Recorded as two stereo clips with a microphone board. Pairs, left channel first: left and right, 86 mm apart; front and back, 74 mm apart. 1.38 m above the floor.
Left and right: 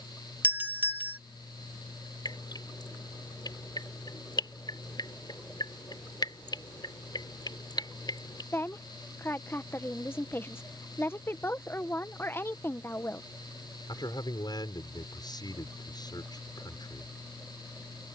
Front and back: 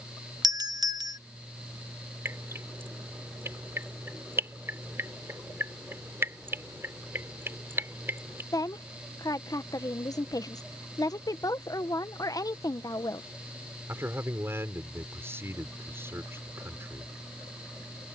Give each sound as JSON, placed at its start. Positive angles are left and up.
{"t": 0.4, "sound": "a doorbell", "azimuth_deg": -155}
{"t": 2.2, "sound": "dripping", "azimuth_deg": 120}
{"t": 8.5, "sound": "a woman speaking", "azimuth_deg": 30}
{"t": 13.9, "sound": "a man speaking", "azimuth_deg": 125}